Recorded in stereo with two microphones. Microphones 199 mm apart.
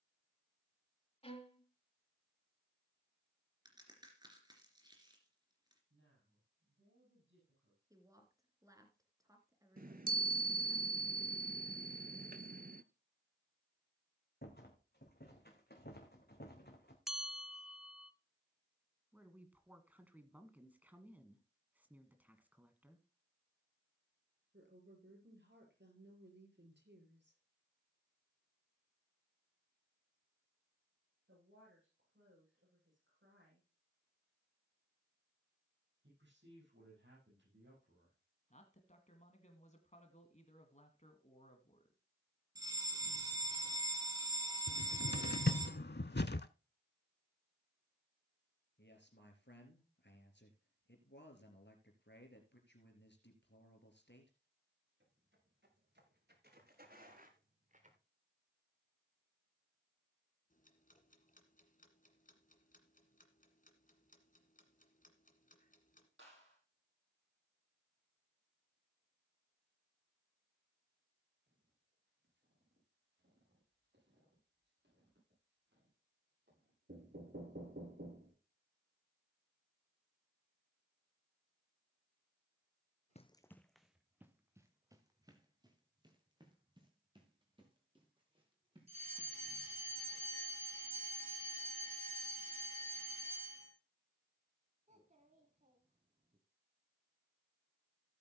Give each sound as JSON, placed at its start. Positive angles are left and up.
{"t": 1.2, "sound": "a violin", "side_deg": 30, "distance_m": 1.5}
{"t": 3.6, "sound": "a crack", "side_deg": -20, "distance_m": 3.0}
{"t": 5.9, "sound": "a woman speaking", "side_deg": -75, "distance_m": 7.0}
{"t": 7.9, "sound": "a woman speaking", "side_deg": -15, "distance_m": 2.5}
{"t": 9.8, "sound": "a chime", "side_deg": -50, "distance_m": 0.6}
{"t": 14.4, "sound": "a rattle", "side_deg": 55, "distance_m": 2.0}
{"t": 17.1, "sound": "a bell", "side_deg": 0, "distance_m": 0.5}
{"t": 19.1, "sound": "a woman speaking", "side_deg": -10, "distance_m": 1.5}
{"t": 24.5, "sound": "a woman speaking", "side_deg": -65, "distance_m": 4.0}
{"t": 31.3, "sound": "a woman speaking", "side_deg": -75, "distance_m": 8.0}
{"t": 36.0, "sound": "a man speaking", "side_deg": -65, "distance_m": 8.0}
{"t": 38.5, "sound": "a man speaking", "side_deg": 35, "distance_m": 1.7}
{"t": 42.5, "sound": "a fire alarm", "side_deg": -20, "distance_m": 2.5}
{"t": 44.7, "sound": "a cupboard door", "side_deg": 60, "distance_m": 0.5}
{"t": 48.8, "sound": "a man speaking", "side_deg": 65, "distance_m": 3.0}
{"t": 55.0, "sound": "footsteps", "side_deg": -70, "distance_m": 4.0}
{"t": 60.5, "sound": "ticking", "side_deg": 45, "distance_m": 1.8}
{"t": 66.2, "sound": "a clap", "side_deg": -80, "distance_m": 5.0}
{"t": 71.5, "sound": "footsteps", "side_deg": -60, "distance_m": 6.0}
{"t": 76.9, "sound": "knocking", "side_deg": -60, "distance_m": 2.5}
{"t": 83.2, "sound": "running footsteps", "side_deg": 35, "distance_m": 0.5}
{"t": 88.9, "sound": "a fire alarm", "side_deg": -30, "distance_m": 6.0}
{"t": 94.9, "sound": "a child speaking", "side_deg": -40, "distance_m": 1.4}